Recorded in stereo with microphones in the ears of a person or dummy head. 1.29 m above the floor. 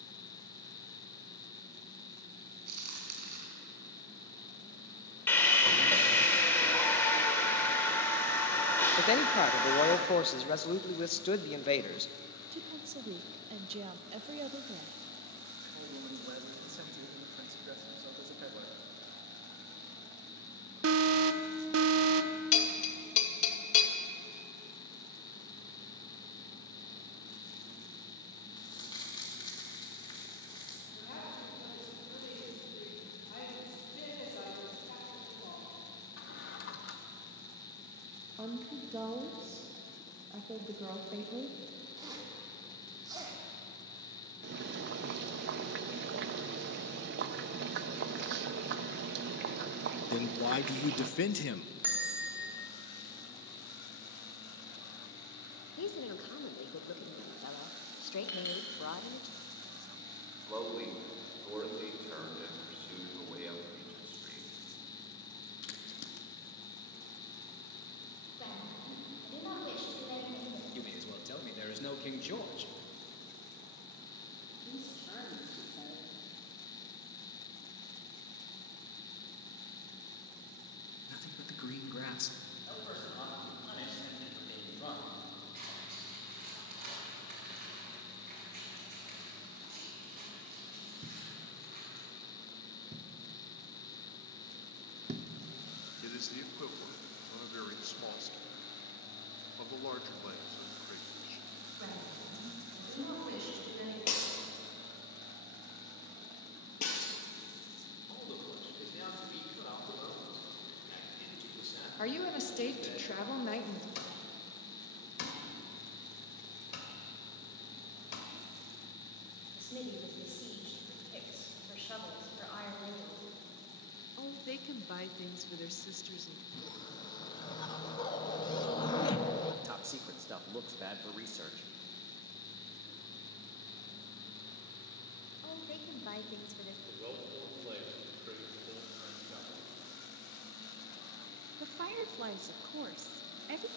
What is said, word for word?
If any part of the royal forces resolutely withstood the invaders, two pence a week and jam every other day. I will gladly consent to when the prince addresses himself as a peddler. Hundred dollars? Echoed the girl faintly. Then why do you defend him? He's an uncommonly good-looking young fellow. Straight-made, broad-edged. Slowly, Dorothy turned and pursued her way up Regent Street. Grandmother, I do not wish to do anything that... You may as well tell me there is no King George. He's charming, she said. Nothing but the green grass. No person ought to be punished simply for being drunk. It is the equivalent, on a very small scale, of the larger legs of the crayfish. Grandmother, I do not wish to do anything. All the flesh is now to be cut off the bones, packed into the sack. Are you in a state to travel night and day? The smithy was besieged for picks, for shovels, for iron lintel. Oh, they can buy things for their sisters and... Top secret stuff looks bad for research. Oh, they can buy things for this... The well-formed legs of the cricket's full-time traveler. The fireflies, of course. Every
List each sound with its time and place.
2.7 s a crack: 50° right (ahead or behind), 4 m
5.3 s sawing: 15° left (ahead or behind), 2.5 m
9.0 s a man speaking: 30° left (ahead or behind), 0.7 m
12.5 s a woman speaking: 35° right (ahead or behind), 0.9 m
15.6 s a man speaking: 60° right (ahead or behind), 2.0 m
20.8 s an alarm: 80° right, 1.0 m
22.5 s a bell: 40° left (ahead or behind), 2 m
28.6 s crumpling: 25° left (ahead or behind), 2.5 m
30.9 s a woman speaking: 50° left (ahead or behind), 4 m
36.2 s a drawer: 65° left (ahead or behind), 1.3 m
38.4 s a woman speaking: 15° right (ahead or behind), 1.8 m
42.0 s a zipper: 25° right (ahead or behind), 3.5 m
44.4 s boiling: 60° right (ahead or behind), 0.9 m
50.1 s a man speaking: 60° left (ahead or behind), 0.6 m
51.8 s a bell: 10° right (ahead or behind), 3.5 m
55.8 s a woman speaking: 80° left, 0.9 m
58.3 s a clink: 15° left (ahead or behind), 5.5 m
60.5 s a man speaking: 5° right (ahead or behind), 3.5 m
65.6 s a crack: 80° left, 2.0 m
68.4 s a woman speaking: 25° left (ahead or behind), 7 m
70.7 s a man speaking: 35° left (ahead or behind), 1.5 m
74.6 s a woman speaking: 15° left (ahead or behind), 3 m
81.1 s a man speaking: 75° left (ahead or behind), 1.9 m
82.7 s a man speaking: 25° left (ahead or behind), 7 m
85.5 s scissors: 45° right (ahead or behind), 9 m
91.0 s a thud: 35° right (ahead or behind), 1.3 m
96.0 s a man speaking: 80° left, 1.4 m
101.8 s a woman speaking: 65° right (ahead or behind), 5.5 m
104.1 s breaking glass: 50° left (ahead or behind), 3 m
108.1 s a man speaking: 35° left (ahead or behind), 5 m
112.0 s a woman speaking: 40° left (ahead or behind), 1.7 m
114.0 s an alarm clock: 65° left (ahead or behind), 2.5 m
119.5 s a woman speaking: 10° left (ahead or behind), 4.5 m
124.2 s a woman speaking: 45° left (ahead or behind), 0.9 m
126.5 s a whoosh: 20° left (ahead or behind), 0.8 m
129.6 s a man speaking: 10° right (ahead or behind), 0.8 m
135.4 s a woman speaking: 55° left (ahead or behind), 1.1 m
136.9 s a man speaking: 20° right (ahead or behind), 4.5 m
141.6 s a woman speaking: 65° right (ahead or behind), 0.7 m